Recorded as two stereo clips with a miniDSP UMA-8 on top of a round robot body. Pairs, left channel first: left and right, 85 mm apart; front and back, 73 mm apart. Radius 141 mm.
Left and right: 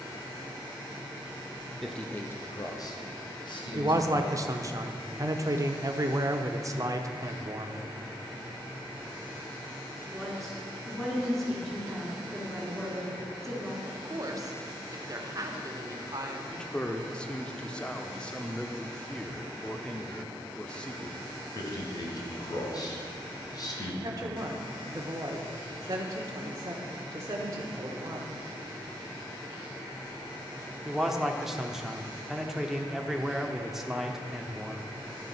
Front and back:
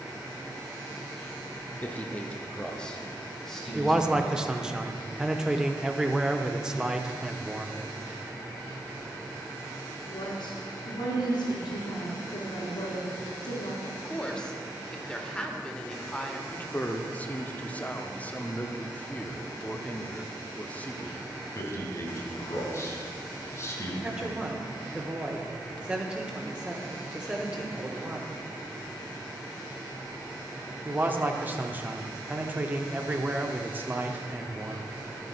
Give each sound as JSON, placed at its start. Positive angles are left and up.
{"t": 1.8, "sound": "a man speaking", "azimuth_deg": 0, "distance_m": 1.2}
{"t": 3.8, "sound": "a man speaking", "azimuth_deg": -105, "distance_m": 1.1}
{"t": 10.1, "sound": "a woman speaking", "azimuth_deg": 0, "distance_m": 4.0}
{"t": 13.8, "sound": "a woman speaking", "azimuth_deg": -75, "distance_m": 1.7}
{"t": 16.5, "sound": "a man speaking", "azimuth_deg": 30, "distance_m": 1.3}
{"t": 21.6, "sound": "a man speaking", "azimuth_deg": 50, "distance_m": 3.0}
{"t": 24.0, "sound": "a woman speaking", "azimuth_deg": -115, "distance_m": 1.4}
{"t": 30.9, "sound": "a man speaking", "azimuth_deg": -170, "distance_m": 1.3}